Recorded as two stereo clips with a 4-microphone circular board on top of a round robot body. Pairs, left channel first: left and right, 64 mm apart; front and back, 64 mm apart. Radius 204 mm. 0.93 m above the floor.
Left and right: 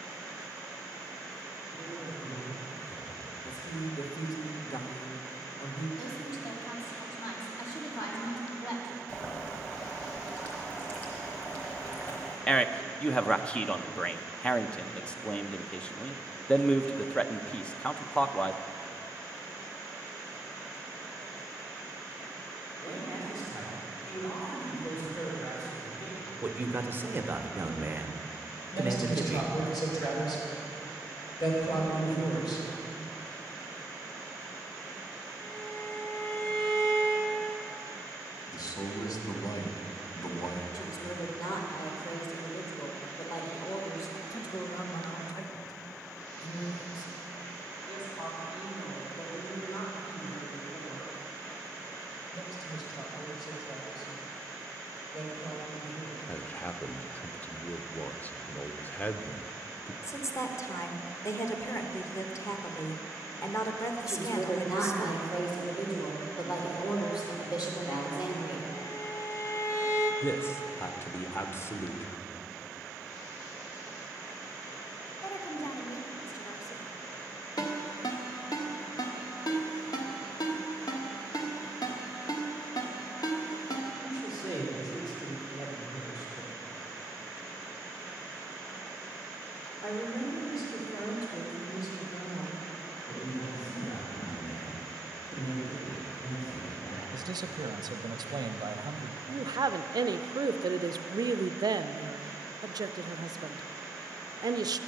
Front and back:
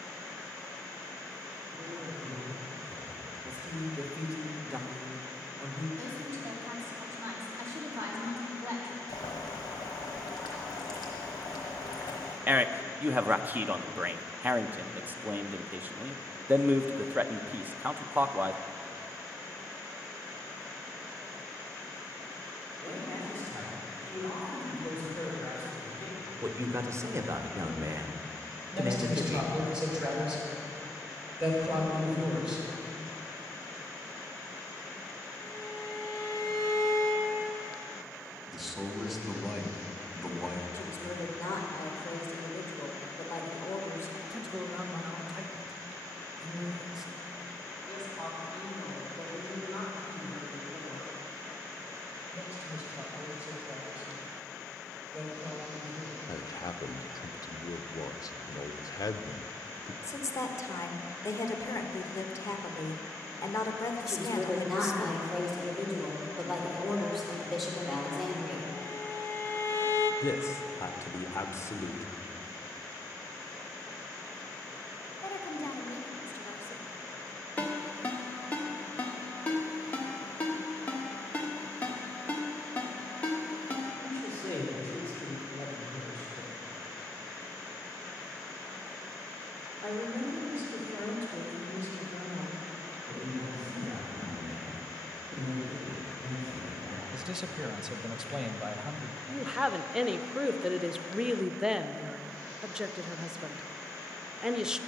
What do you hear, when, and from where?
1.7 s a man speaking: 150° left, 3 m; by 3.3 s 135° left, 4 m
3.4 s a man speaking: 110° left, 1.4 m
6.0 s a woman speaking: 125° left, 3 m
9.1 s boiling: 20° left, 1.0 m
12.5 s a man speaking: 150° left, 0.8 m
22.8 s a man speaking: 60° left, 5 m
26.4 s a man speaking: 145° right, 1.1 m
28.7 s a man speaking: 105° left, 3.5 m
35.4 s a violin: 40° left, 1.7 m
38.5 s a man speaking: 90° left, 1.8 m
40.7 s a woman speaking: 55° left, 1.8 m
44.3 s a man speaking: 100° left, 1.9 m
47.9 s a woman speaking: 80° left, 4 m
52.3 s a man speaking: 110° left, 3 m
56.3 s a man speaking: 25° left, 0.6 m
60.0 s a woman speaking: 45° left, 1.1 m
64.1 s a woman speaking: 90° left, 3 m
68.7 s a violin: 55° left, 1.2 m
70.2 s a man speaking: 45° left, 1.1 m
75.2 s a woman speaking: 55° left, 1.4 m
77.6 s a ringtone: 65° left, 1.2 m
84.0 s a man speaking: 65° left, 3 m
89.8 s a woman speaking: 60° left, 3 m
93.1 s a man speaking: 120° left, 3 m
97.1 s a man speaking: 100° right, 0.7 m
99.3 s a woman speaking: 100° right, 0.5 m